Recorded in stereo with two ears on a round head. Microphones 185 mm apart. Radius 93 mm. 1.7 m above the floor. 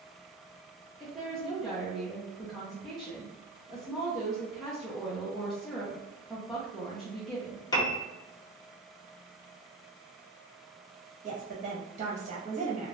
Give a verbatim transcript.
If there is no diarrhea or constipation, a small dose of castor oil or syrup of buckthorn should be given. Yes, but then Darmstadt was in America.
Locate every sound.
1.0 s a woman speaking: centre (ahead or behind), 0.7 m
7.7 s a piano: 20° left (ahead or behind), 0.7 m
11.2 s a woman speaking: 40° right (ahead or behind), 0.9 m